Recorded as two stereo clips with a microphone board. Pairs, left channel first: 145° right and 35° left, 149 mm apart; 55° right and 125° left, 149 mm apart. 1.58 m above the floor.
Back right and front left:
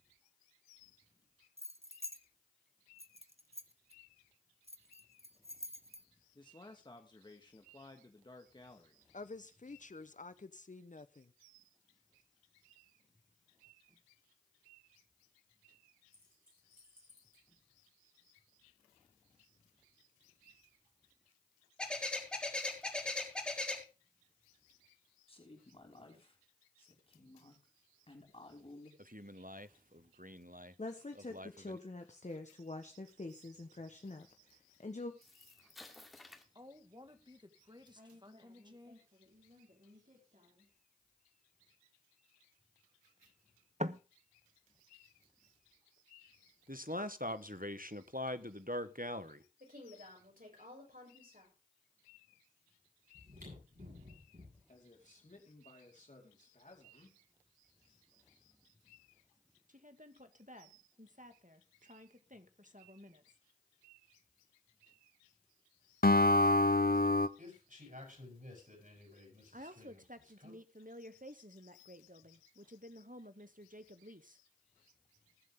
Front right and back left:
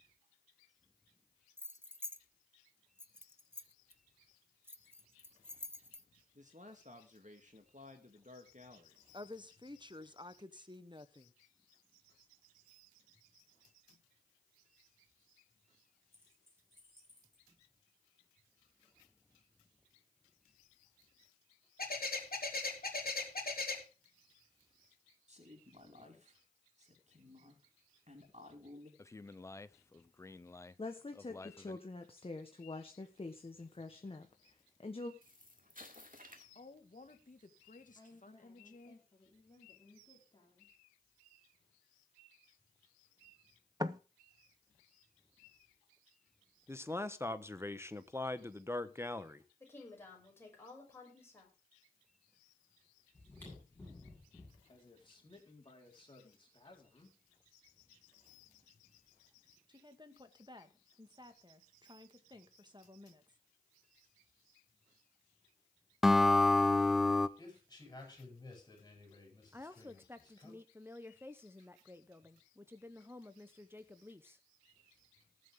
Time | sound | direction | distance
1.6 | keys jangling | 55° left | 0.9 m
6.3 | a man speaking | 155° left | 1.7 m
9.1 | a woman speaking | 175° right | 0.9 m
16.1 | keys jangling | 50° left | 5.5 m
21.8 | a bird | 60° right | 3 m
25.3 | a woman speaking | 165° left | 5 m
29.0 | a man speaking | 15° left | 0.8 m
30.8 | a woman speaking | 105° right | 1.3 m
35.2 | an explosion | 125° left | 2 m
36.5 | a woman speaking | 25° right | 1.8 m
38.0 | a woman speaking | 5° left | 4 m
43.8 | knocking | 65° left | 0.6 m
46.7 | a man speaking | 50° left | 1.1 m
49.6 | a woman speaking | 20° left | 7 m
53.1 | chewing | 20° left | 9 m
54.7 | a man speaking | 115° right | 4.5 m
59.7 | a woman speaking | 65° left | 1.7 m
66.0 | a guitar | 150° right | 0.7 m
67.4 | a man speaking | 10° left | 9 m
69.5 | a woman speaking | 50° left | 0.7 m